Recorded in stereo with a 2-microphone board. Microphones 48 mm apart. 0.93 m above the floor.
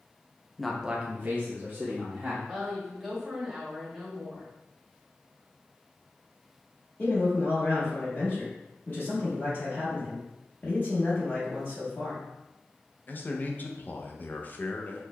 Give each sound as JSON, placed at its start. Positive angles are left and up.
{"t": 0.6, "sound": "a man speaking", "side_deg": 5, "distance_m": 0.5}
{"t": 2.5, "sound": "a woman speaking", "side_deg": -10, "distance_m": 1.5}
{"t": 7.0, "sound": "a man speaking", "side_deg": 40, "distance_m": 1.6}
{"t": 13.1, "sound": "a man speaking", "side_deg": 40, "distance_m": 0.5}